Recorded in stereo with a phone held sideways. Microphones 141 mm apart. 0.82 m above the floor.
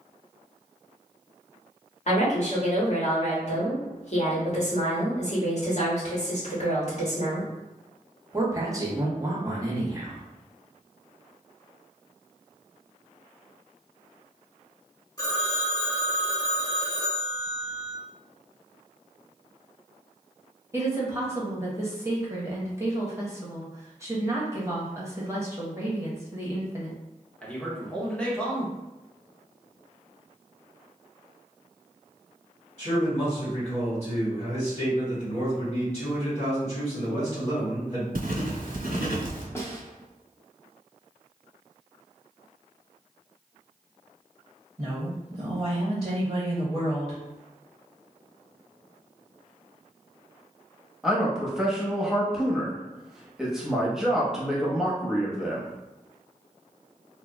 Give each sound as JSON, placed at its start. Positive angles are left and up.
{"t": 2.1, "sound": "a woman speaking", "side_deg": 50, "distance_m": 1.3}
{"t": 8.3, "sound": "a man speaking", "side_deg": -20, "distance_m": 0.7}
{"t": 15.2, "sound": "a phone ringing", "side_deg": 25, "distance_m": 1.2}
{"t": 20.7, "sound": "a woman speaking", "side_deg": -20, "distance_m": 0.9}
{"t": 27.4, "sound": "a man speaking", "side_deg": 5, "distance_m": 0.8}
{"t": 32.8, "sound": "a man speaking", "side_deg": 45, "distance_m": 1.7}
{"t": 38.1, "sound": "writing", "side_deg": -75, "distance_m": 0.8}
{"t": 39.5, "sound": "a snare drum", "side_deg": 20, "distance_m": 0.6}
{"t": 44.8, "sound": "a woman speaking", "side_deg": -25, "distance_m": 0.7}
{"t": 51.0, "sound": "a man speaking", "side_deg": 0, "distance_m": 0.9}